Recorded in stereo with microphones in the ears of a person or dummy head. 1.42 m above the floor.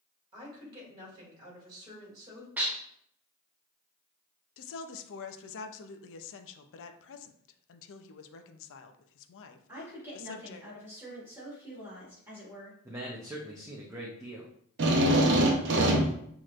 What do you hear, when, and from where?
0.3 s a woman speaking: 25° right (ahead or behind), 2.5 m
2.6 s dishes clattering: 10° right (ahead or behind), 0.6 m
4.6 s a woman speaking: 70° left (ahead or behind), 0.6 m
9.7 s a woman speaking: 15° right (ahead or behind), 2.5 m
12.8 s a man speaking: 10° right (ahead or behind), 0.7 m
14.8 s a drill: 70° right (ahead or behind), 0.8 m